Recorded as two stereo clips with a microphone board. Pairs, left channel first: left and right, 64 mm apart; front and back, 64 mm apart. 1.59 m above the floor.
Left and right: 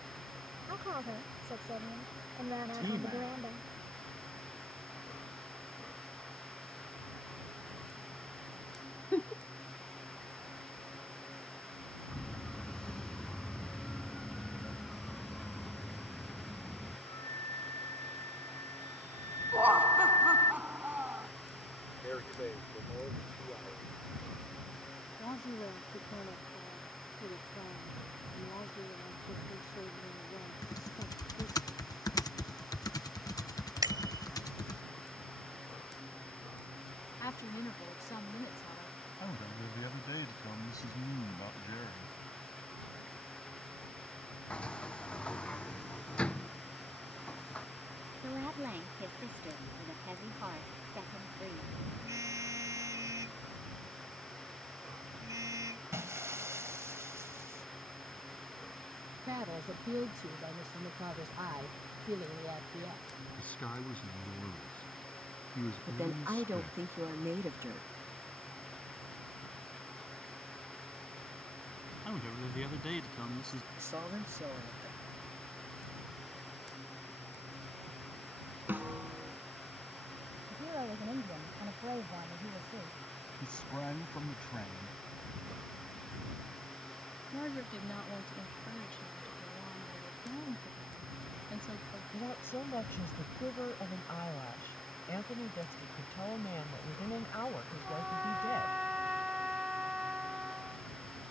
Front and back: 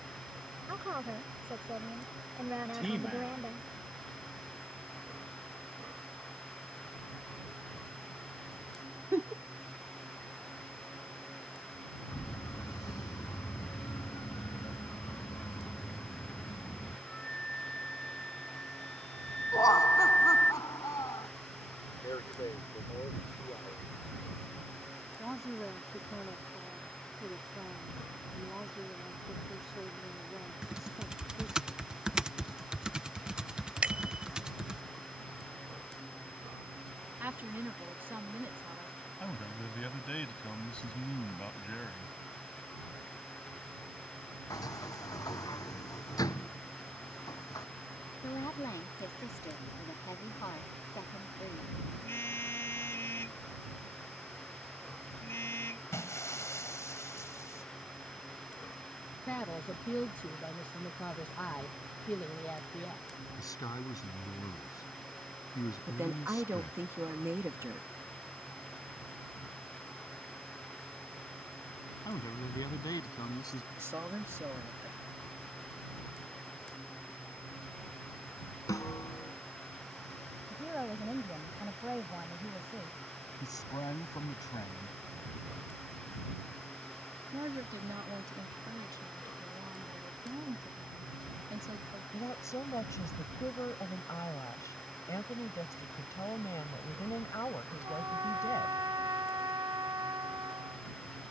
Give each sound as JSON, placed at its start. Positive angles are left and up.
{"t": 0.7, "sound": "a woman speaking", "azimuth_deg": -120}
{"t": 2.7, "sound": "a man speaking", "azimuth_deg": -95}
{"t": 9.1, "sound": "a giggle", "azimuth_deg": 145}
{"t": 12.1, "sound": "a siren", "azimuth_deg": 10}
{"t": 17.1, "sound": "a flute", "azimuth_deg": 80}
{"t": 19.5, "sound": "laughter", "azimuth_deg": -25}
{"t": 22.0, "sound": "a man speaking", "azimuth_deg": 25}
{"t": 25.2, "sound": "a woman speaking", "azimuth_deg": 90}
{"t": 30.6, "sound": "typing on a keyboard", "azimuth_deg": 100}
{"t": 33.8, "sound": "a bicycle bell", "azimuth_deg": -110}
{"t": 37.2, "sound": "a woman speaking", "azimuth_deg": 120}
{"t": 39.2, "sound": "a man speaking", "azimuth_deg": 75}
{"t": 44.5, "sound": "a sliding door", "azimuth_deg": 20}
{"t": 48.2, "sound": "a woman speaking", "azimuth_deg": -30}
{"t": 52.0, "sound": "a car horn", "azimuth_deg": -55}
{"t": 55.9, "sound": "breaking glass", "azimuth_deg": -45}
{"t": 59.3, "sound": "a woman speaking", "azimuth_deg": -65}
{"t": 63.4, "sound": "a man speaking", "azimuth_deg": 25}
{"t": 65.9, "sound": "a woman speaking", "azimuth_deg": -135}
{"t": 72.0, "sound": "a man speaking", "azimuth_deg": 10}
{"t": 73.7, "sound": "a man speaking", "azimuth_deg": -135}
{"t": 78.7, "sound": "a snare drum", "azimuth_deg": -30}
{"t": 80.5, "sound": "a woman speaking", "azimuth_deg": -100}
{"t": 83.4, "sound": "a man speaking", "azimuth_deg": 15}
{"t": 87.3, "sound": "a woman speaking", "azimuth_deg": 165}
{"t": 92.1, "sound": "a woman speaking", "azimuth_deg": 40}
{"t": 97.8, "sound": "a trumpet", "azimuth_deg": -165}